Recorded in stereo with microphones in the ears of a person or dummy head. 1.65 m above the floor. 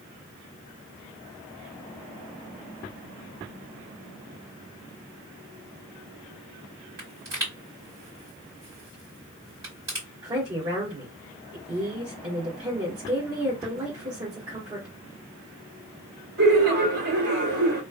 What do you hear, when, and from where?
7.0 s a pop: 25° right (ahead or behind), 2 m
10.2 s a woman speaking: 30° right (ahead or behind), 1.6 m
16.4 s laughter: 60° right (ahead or behind), 1.8 m